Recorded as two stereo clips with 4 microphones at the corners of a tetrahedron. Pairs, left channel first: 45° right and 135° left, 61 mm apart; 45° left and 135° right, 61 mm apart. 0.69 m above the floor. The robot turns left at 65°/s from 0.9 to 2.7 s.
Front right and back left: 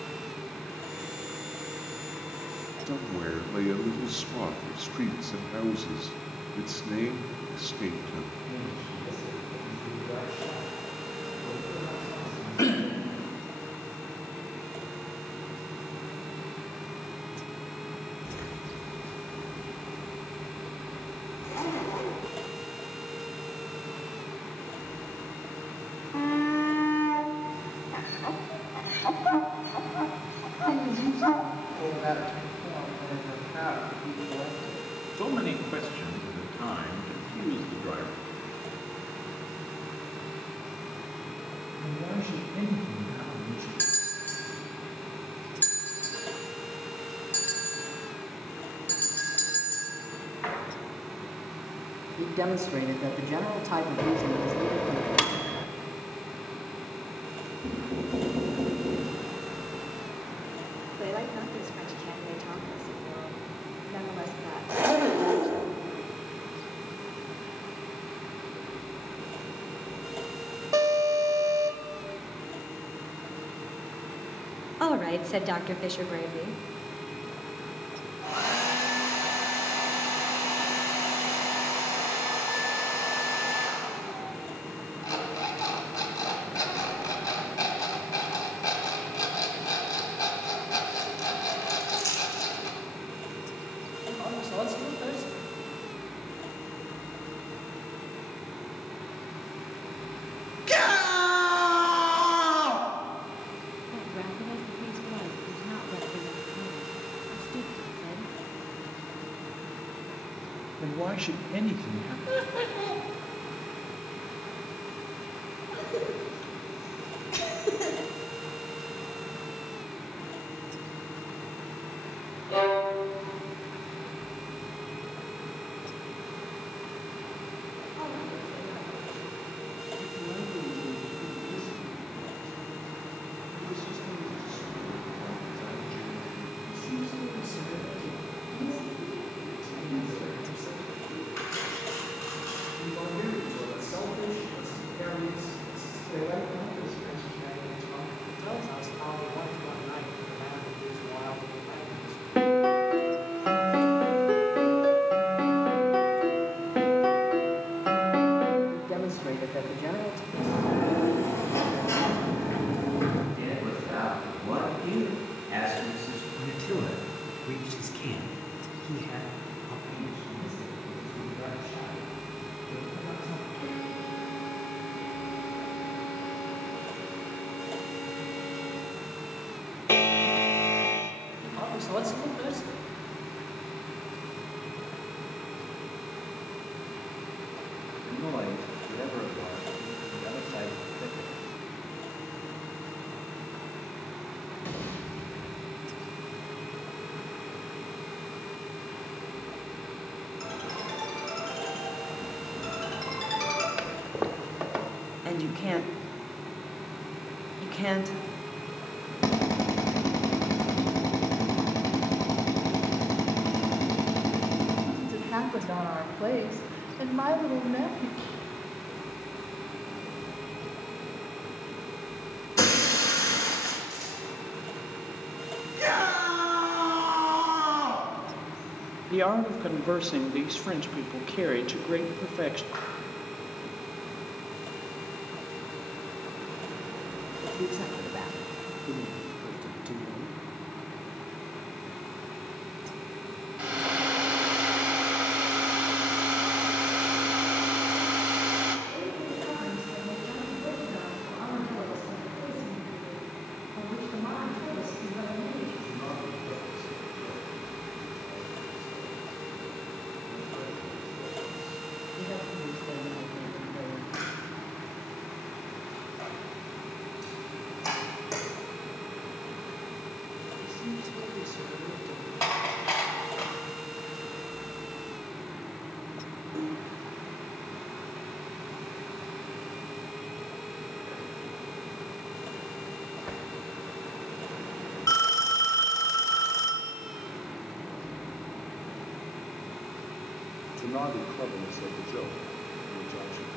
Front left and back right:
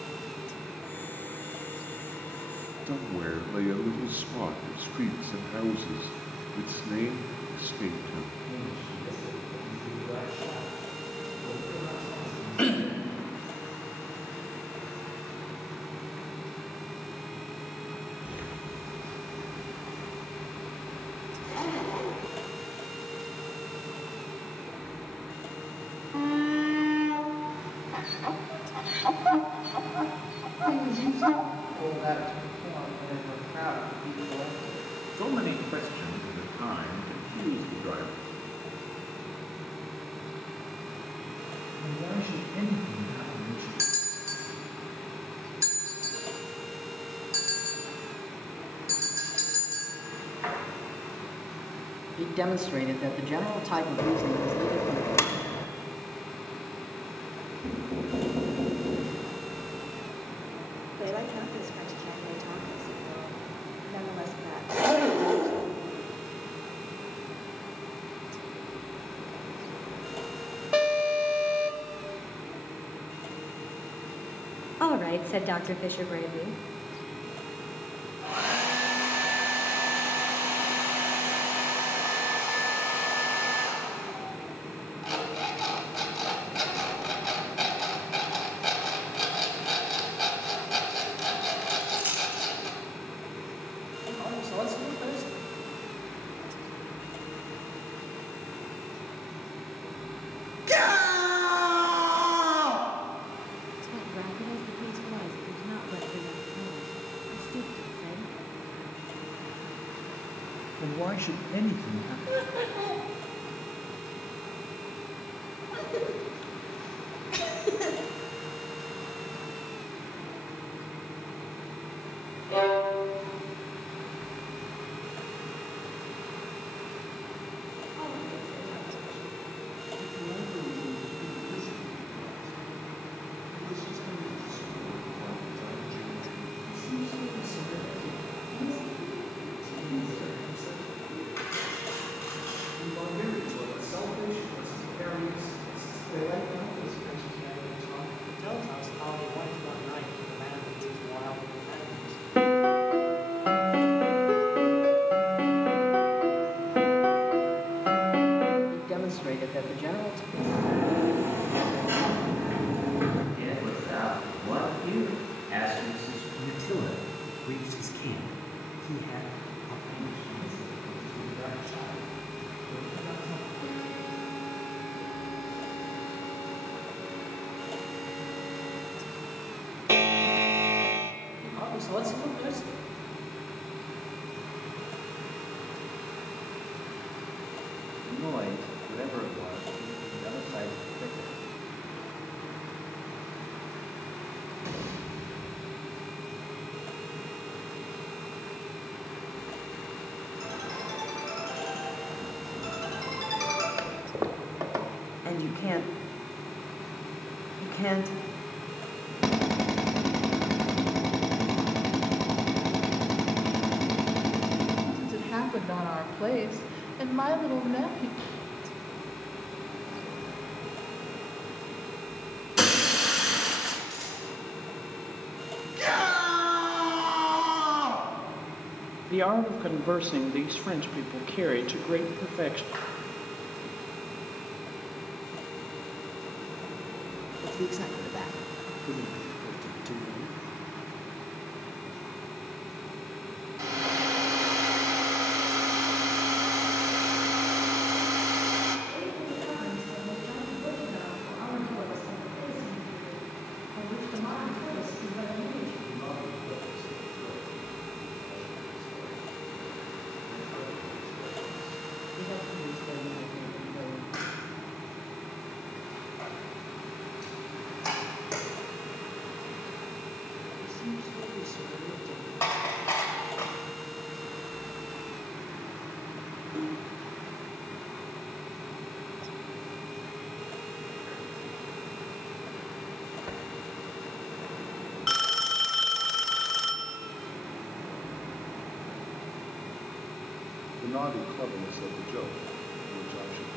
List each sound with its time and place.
2.9 s a man speaking: 150° right, 0.8 m
8.5 s a man speaking: 35° right, 7.5 m
12.6 s throat clearing: 30° right, 1.7 m
18.2 s footsteps: 75° right, 1.1 m; by 22.4 s 125° right, 5.5 m
21.4 s a zipper: 20° right, 0.9 m
26.1 s a shout: 75° right, 0.9 m
30.6 s a woman speaking: 115° right, 3.5 m
35.2 s a man speaking: 115° right, 1.5 m
41.8 s a man speaking: straight behind, 4.5 m
43.8 s a bell: 105° right, 3.5 m
50.4 s a door slam: 100° right, 3.5 m
52.2 s a man speaking: 155° left, 1.2 m
54.0 s a microwave: 20° left, 1.0 m
57.6 s knocking: 140° right, 3 m
61.0 s a woman speaking: 150° right, 1.4 m
64.7 s a zipper: straight behind, 1.3 m
70.7 s an alarm: 155° left, 0.8 m
74.8 s a woman speaking: 35° left, 0.7 m
78.2 s a hair dryer: 80° right, 3.5 m
85.0 s an alarm clock: 40° right, 2 m
91.7 s a dropped coin: 75° right, 1.9 m
94.1 s a man speaking: 140° right, 3 m
100.7 s a scream: 125° right, 1.3 m
103.9 s a woman speaking: 110° right, 0.9 m
110.8 s a man speaking: 60° left, 0.7 m
112.3 s laughter: 115° right, 2 m
115.7 s a cough: 25° right, 2.5 m
122.5 s a violin: 10° right, 4.5 m
128.0 s a woman speaking: 50° right, 6.5 m
130.0 s a man speaking: 120° right, 3.5 m
136.7 s a woman speaking: 5° right, 7 m
139.7 s a man speaking: 35° right, 5 m
141.4 s cutlery clinking: 5° right, 4.5 m
142.8 s a man speaking: 75° right, 2.5 m
146.1 s a woman speaking: 15° right, 7 m
148.3 s a man speaking: 25° right, 1.8 m
152.4 s a piano: 160° right, 1.3 m
158.7 s a man speaking: 30° right, 1.2 m
160.3 s a sliding door: 85° right, 2 m
163.3 s a man speaking: 175° right, 4 m
166.4 s a man speaking: 20° left, 1.7 m
169.9 s a man speaking: 65° right, 3.5 m
173.5 s a violin: 10° left, 2.5 m
179.9 s a buzzer: 95° right, 0.5 m
181.4 s a man speaking: 145° right, 2.5 m
188.1 s a man speaking: 75° right, 1.5 m
194.7 s an explosion: 100° right, 1.5 m
200.4 s a ringtone: 130° right, 4.5 m
203.8 s a toilet flushing: 155° right, 0.9 m
205.2 s a woman speaking: 50° left, 0.9 m
209.2 s a drill: 50° right, 1.4 m
214.9 s a woman speaking: 160° left, 1.0 m
218.2 s tapping: 10° right, 6 m
222.6 s breaking glass: 55° right, 1.4 m
223.9 s a camera shutter: 40° right, 7 m
225.8 s a scream: 155° left, 1.4 m
229.1 s a woman speaking: 160° right, 0.7 m
232.7 s a clap: 30° right, 4.5 m
237.4 s a man speaking: 140° left, 0.8 m
243.6 s a hair dryer: 155° right, 1.4 m
248.9 s a woman speaking: 95° right, 4.5 m
255.8 s a man speaking: 25° right, 6 m
262.2 s a woman speaking: 15° left, 2.5 m
264.1 s a camera shutter: 30° right, 7.5 m
270.6 s a woman speaking: 155° right, 1.5 m
272.4 s dishes clattering: 5° right, 2.5 m
276.5 s a splash: 170° left, 2.5 m
283.3 s a drawer: 125° right, 1.3 m
285.1 s a phone ringing: 45° right, 0.7 m
290.8 s a man speaking: 80° right, 1.0 m